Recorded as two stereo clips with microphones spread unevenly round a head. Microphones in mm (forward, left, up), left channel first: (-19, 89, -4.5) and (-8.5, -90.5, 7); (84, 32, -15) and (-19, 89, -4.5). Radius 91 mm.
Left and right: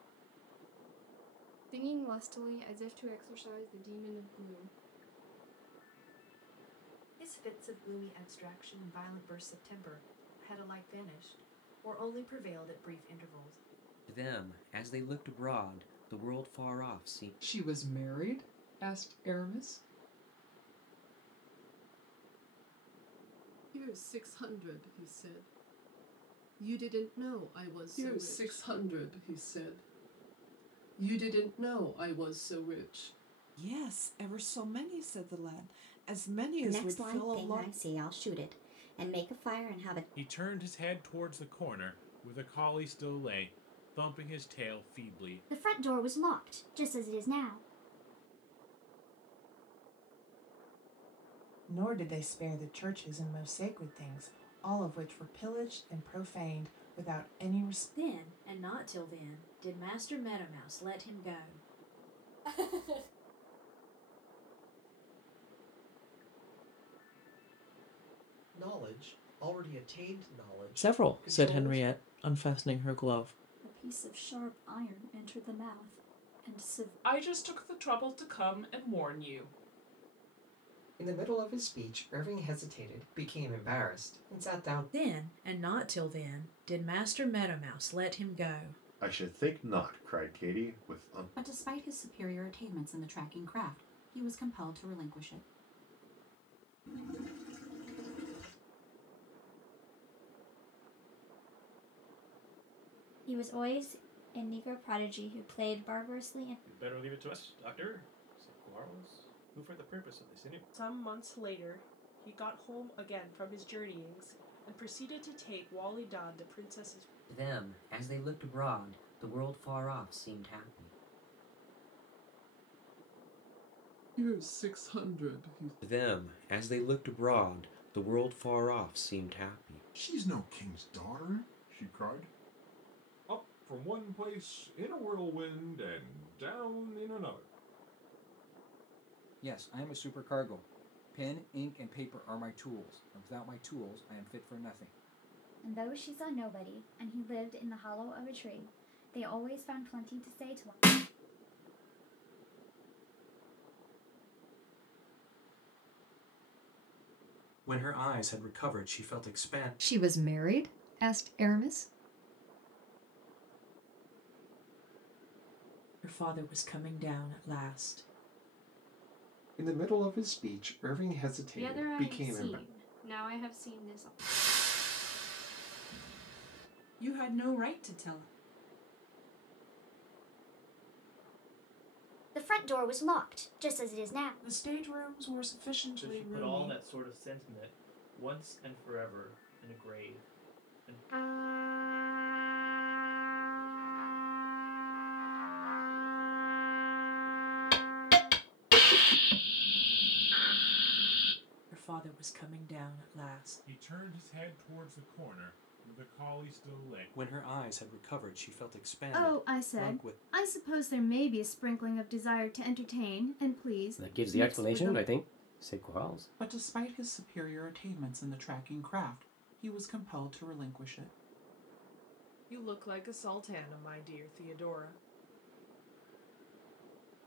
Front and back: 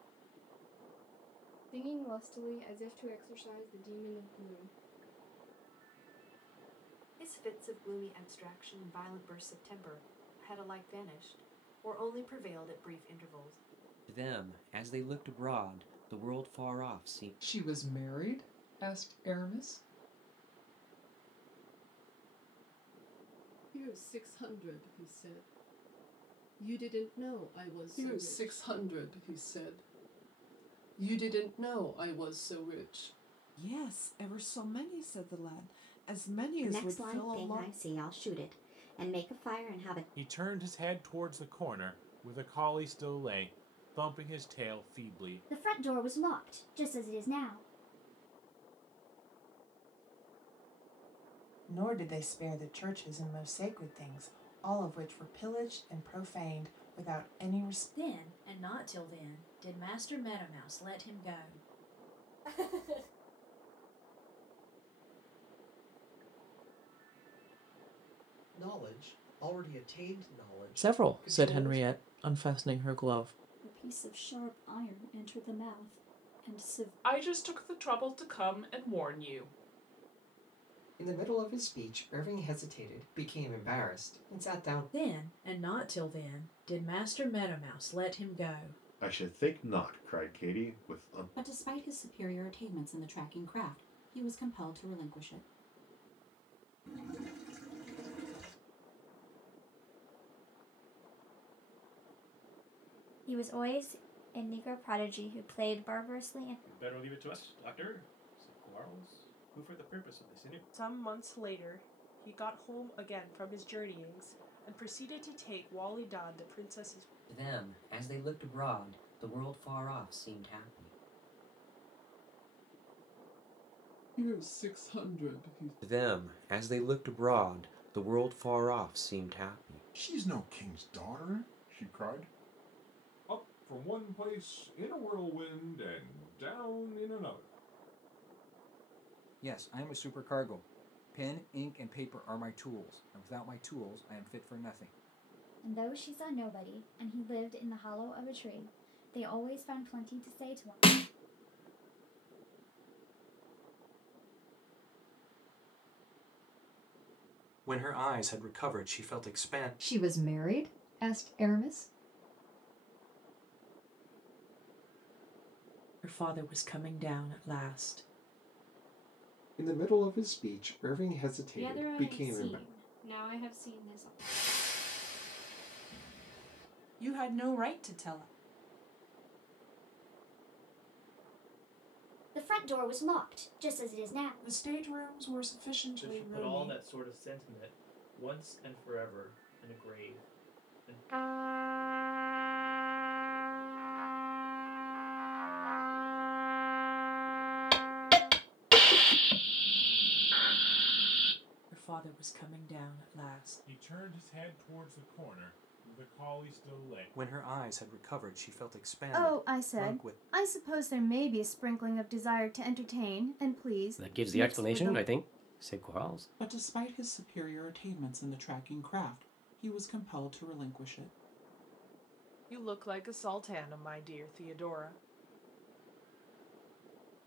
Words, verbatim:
singing lustily as if to exorcise the demon of gloom. His fits of gloomy abstraction and violent bursts of temper had alike vanished, or only prevailed at brief intervals. To them, as they looked abroad, the world far off seemed... She was married? Asked Aramis. Here's six hundred, he said. You didn't know I was so rich. Here's six hundred, he said. You didn't know I was so rich. Yes, ever so many, said the lad. As many as would fill a lot. Next live thing I see, I'll shoot it, and make a fire and have it. He turned his head towards the corner, where the collie still lay, thumping his tail feebly. The front door was locked, just as it is now. Nor did they spare the churches and most sacred things, all of which were pillaged and profaned without any respect. Then, and not till then, did Master Meadowmouse let him go. Knowledge, already attained knowledge... Several, said Henriette, unfastening her glove. A piece of sharp iron entered the mouth, and sev- I just took the trouble to come and warn you. In the middle of his speech, Irving hesitated, became embarrassed, and sat down. Then, and not till then, did Master Meadowmouse let him go. I should think not, cried Katie, with un- But despite his superior attainments in the tracking craft, he was compelled to relinquish it. He was always a Negro prodigy who played barbarously and... You'd better leave it to us, Doctor, said Quarles. Who for the purpose of this interview? Some months later, he got home again from his journeyings and proceeded to take Wali Dad, the princess's... To them, as they looked abroad, the world far off seemed happy. Here's six hundred. To them, as they looked abroad, the world far off seemed happy. She's no king's daughter, she cried. Up from one place in a whirlwind and down in another. Yes, I am a supercargo. Pen, ink, and paper are my tools, and without my tools, I am fit for nothing. And though she saw nobody, and he lived in the hollow of a tree, they always found plenty to say to one. When her eyes had recovered, she felt expanded. She was married? Asked Aramis. Her father was coming down at last. In the middle of his speech, Irving hesitated, the other I became have seen. Now I have seen this. You had no right to tell her. The front door was locked, just as it is now. The staterooms were sufficiently roomy. So she put all that sort of sentiment, once and forever, in a grave. And father was coming down at last. He turned his head towards the corner, where the collie still lay. When her eyes had recovered, she felt expanded. Oh, I said, with... I suppose there may be a sprinkling of desire to entertain and please. That gives the explanation, the... I think, said Quarles. But despite his superior attainments in the tracking craft, he was compelled to relinquish it. You look like a sultana, my dear Theodora.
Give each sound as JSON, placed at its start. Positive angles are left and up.
{"t": 1.7, "sound": "a woman speaking", "azimuth_deg": -125, "distance_m": 0.6}
{"t": 7.2, "sound": "a woman speaking", "azimuth_deg": 45, "distance_m": 1.9}
{"t": 14.1, "sound": "a man speaking", "azimuth_deg": 125, "distance_m": 0.6}
{"t": 17.4, "sound": "a woman speaking", "azimuth_deg": 25, "distance_m": 1.5}
{"t": 23.7, "sound": "a woman speaking", "azimuth_deg": -70, "distance_m": 1.0}
{"t": 28.0, "sound": "a woman speaking", "azimuth_deg": 25, "distance_m": 1.9}
{"t": 33.6, "sound": "a woman speaking", "azimuth_deg": -40, "distance_m": 0.6}
{"t": 36.6, "sound": "a woman speaking", "azimuth_deg": -100, "distance_m": 0.7}
{"t": 40.2, "sound": "a man speaking", "azimuth_deg": 95, "distance_m": 0.6}
{"t": 45.5, "sound": "a woman speaking", "azimuth_deg": -65, "distance_m": 1.0}
{"t": 51.7, "sound": "a woman speaking", "azimuth_deg": 25, "distance_m": 2.0}
{"t": 58.0, "sound": "a woman speaking", "azimuth_deg": 25, "distance_m": 2.0}
{"t": 62.5, "sound": "laughter", "azimuth_deg": -140, "distance_m": 0.7}
{"t": 68.5, "sound": "a man speaking", "azimuth_deg": -25, "distance_m": 1.7}
{"t": 70.8, "sound": "a woman speaking", "azimuth_deg": 115, "distance_m": 0.5}
{"t": 73.6, "sound": "a woman speaking", "azimuth_deg": -5, "distance_m": 1.6}
{"t": 77.0, "sound": "a woman speaking", "azimuth_deg": 50, "distance_m": 1.9}
{"t": 81.0, "sound": "a man speaking", "azimuth_deg": -15, "distance_m": 1.8}
{"t": 84.9, "sound": "a woman speaking", "azimuth_deg": -70, "distance_m": 0.8}
{"t": 89.0, "sound": "a man speaking", "azimuth_deg": -15, "distance_m": 0.9}
{"t": 91.4, "sound": "a woman speaking", "azimuth_deg": 0, "distance_m": 2.0}
{"t": 96.9, "sound": "a splash", "azimuth_deg": 65, "distance_m": 2.0}
{"t": 103.3, "sound": "a woman speaking", "azimuth_deg": 40, "distance_m": 1.1}
{"t": 106.7, "sound": "a man speaking", "azimuth_deg": -30, "distance_m": 1.3}
{"t": 110.7, "sound": "a woman speaking", "azimuth_deg": 25, "distance_m": 1.0}
{"t": 117.3, "sound": "a man speaking", "azimuth_deg": 25, "distance_m": 2.0}
{"t": 124.2, "sound": "a woman speaking", "azimuth_deg": -60, "distance_m": 1.3}
{"t": 125.8, "sound": "a man speaking", "azimuth_deg": 95, "distance_m": 0.7}
{"t": 129.9, "sound": "a man speaking", "azimuth_deg": 70, "distance_m": 2.0}
{"t": 133.3, "sound": "a man speaking", "azimuth_deg": -25, "distance_m": 1.1}
{"t": 139.4, "sound": "a man speaking", "azimuth_deg": 25, "distance_m": 0.7}
{"t": 145.6, "sound": "a woman speaking", "azimuth_deg": 10, "distance_m": 1.5}
{"t": 150.8, "sound": "a snare drum", "azimuth_deg": 15, "distance_m": 0.6}
{"t": 157.7, "sound": "a man speaking", "azimuth_deg": 65, "distance_m": 1.8}
{"t": 159.8, "sound": "a woman speaking", "azimuth_deg": -120, "distance_m": 0.7}
{"t": 166.0, "sound": "a woman speaking", "azimuth_deg": 50, "distance_m": 0.8}
{"t": 169.6, "sound": "a man speaking", "azimuth_deg": -5, "distance_m": 1.4}
{"t": 171.6, "sound": "a woman speaking", "azimuth_deg": 5, "distance_m": 2.5}
{"t": 174.2, "sound": "breathing", "azimuth_deg": -65, "distance_m": 0.7}
{"t": 177.0, "sound": "a woman speaking", "azimuth_deg": 60, "distance_m": 2.0}
{"t": 182.3, "sound": "a woman speaking", "azimuth_deg": 175, "distance_m": 0.8}
{"t": 184.4, "sound": "a woman speaking", "azimuth_deg": 20, "distance_m": 2.5}
{"t": 186.0, "sound": "a man speaking", "azimuth_deg": -35, "distance_m": 1.5}
{"t": 191.1, "sound": "a trumpet", "azimuth_deg": 75, "distance_m": 0.6}
{"t": 197.7, "sound": "a hiss", "azimuth_deg": 55, "distance_m": 1.6}
{"t": 201.7, "sound": "a woman speaking", "azimuth_deg": 5, "distance_m": 1.0}
{"t": 203.7, "sound": "a man speaking", "azimuth_deg": -60, "distance_m": 1.1}
{"t": 207.2, "sound": "a man speaking", "azimuth_deg": 95, "distance_m": 0.7}
{"t": 209.1, "sound": "a woman speaking", "azimuth_deg": 85, "distance_m": 1.0}
{"t": 214.0, "sound": "a man speaking", "azimuth_deg": 50, "distance_m": 0.6}
{"t": 216.4, "sound": "a woman speaking", "azimuth_deg": -5, "distance_m": 1.3}
{"t": 222.5, "sound": "a woman speaking", "azimuth_deg": 50, "distance_m": 0.9}